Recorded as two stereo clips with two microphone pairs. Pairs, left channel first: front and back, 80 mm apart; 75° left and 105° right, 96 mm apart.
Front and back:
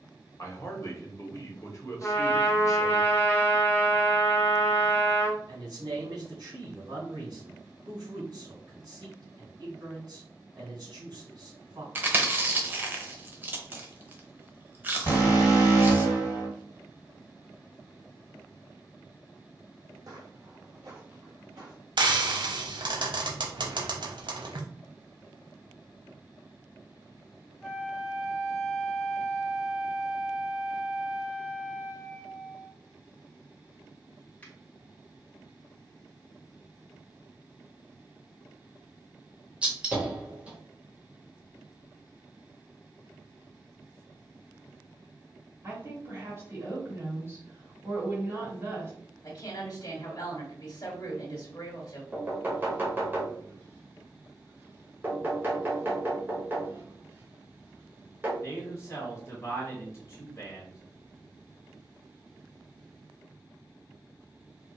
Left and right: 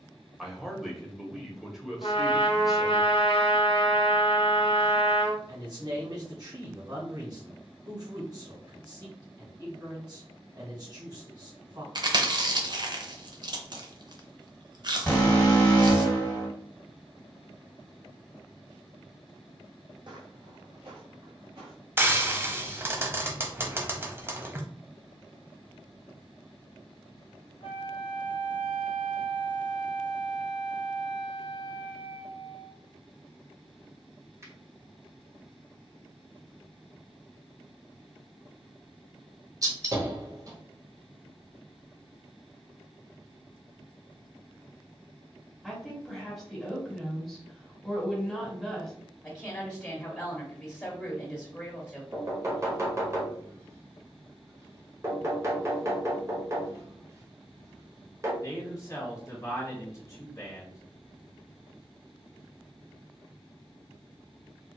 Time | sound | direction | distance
0.4 | a man speaking | 15° right | 1.1 m
2.0 | a trumpet | 60° left | 0.9 m
5.5 | a man speaking | 150° right | 2 m
11.9 | chewing | 120° right | 0.6 m
15.1 | an alarm | 10° left | 1.9 m
20.1 | footsteps | 145° right | 1.0 m
22.0 | frying | 175° right | 0.6 m
27.6 | a flute | 85° left | 1.0 m
34.4 | a finger snap | 60° right | 1.1 m
39.6 | a gunshot | 110° right | 0.9 m
45.6 | a woman speaking | 165° left | 1.6 m
49.2 | a woman speaking | 5° left | 1.6 m
52.1 | knocking | 140° right | 1.0 m
58.4 | a man speaking | 35° left | 1.7 m